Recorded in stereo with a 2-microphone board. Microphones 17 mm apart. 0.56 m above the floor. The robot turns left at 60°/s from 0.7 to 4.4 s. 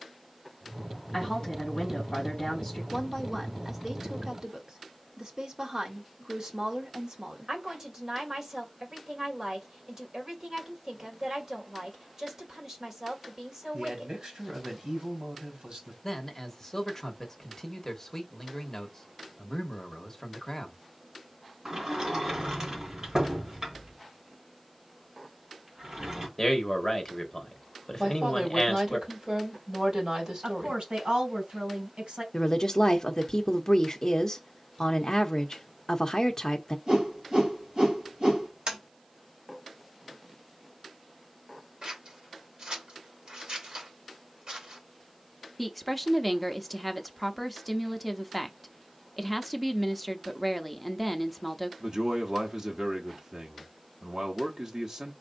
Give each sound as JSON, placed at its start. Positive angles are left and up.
{"t": 1.1, "sound": "a woman speaking", "azimuth_deg": 165, "distance_m": 3.0}
{"t": 2.9, "sound": "a woman speaking", "azimuth_deg": 35, "distance_m": 1.1}
{"t": 7.5, "sound": "a woman speaking", "side_deg": -25, "distance_m": 2.0}
{"t": 13.7, "sound": "a man speaking", "side_deg": -55, "distance_m": 2.5}
{"t": 16.0, "sound": "a man speaking", "side_deg": 25, "distance_m": 1.2}
{"t": 21.6, "sound": "a sliding door", "side_deg": -30, "distance_m": 2.5}
{"t": 26.4, "sound": "a man speaking", "side_deg": 30, "distance_m": 1.1}
{"t": 28.0, "sound": "a woman speaking", "side_deg": -35, "distance_m": 3.0}
{"t": 30.4, "sound": "a woman speaking", "side_deg": -65, "distance_m": 2.5}
{"t": 32.3, "sound": "a woman speaking", "side_deg": 25, "distance_m": 0.6}
{"t": 36.9, "sound": "a whoosh", "side_deg": -65, "distance_m": 3.0}
{"t": 38.7, "sound": "tapping", "side_deg": -55, "distance_m": 2.5}
{"t": 41.8, "sound": "scissors", "side_deg": -50, "distance_m": 2.5}
{"t": 45.6, "sound": "a woman speaking", "side_deg": -5, "distance_m": 0.6}
{"t": 51.8, "sound": "a man speaking", "side_deg": -45, "distance_m": 0.9}